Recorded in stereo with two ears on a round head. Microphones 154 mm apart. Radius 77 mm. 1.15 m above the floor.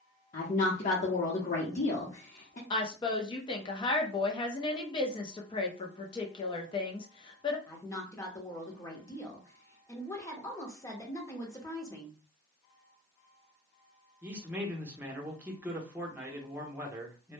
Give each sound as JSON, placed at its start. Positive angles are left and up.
{"t": 0.3, "sound": "a woman speaking", "side_deg": 45, "distance_m": 0.7}
{"t": 2.7, "sound": "a woman speaking", "side_deg": 25, "distance_m": 0.5}
{"t": 7.7, "sound": "a woman speaking", "side_deg": 20, "distance_m": 0.7}
{"t": 14.2, "sound": "a man speaking", "side_deg": -10, "distance_m": 0.7}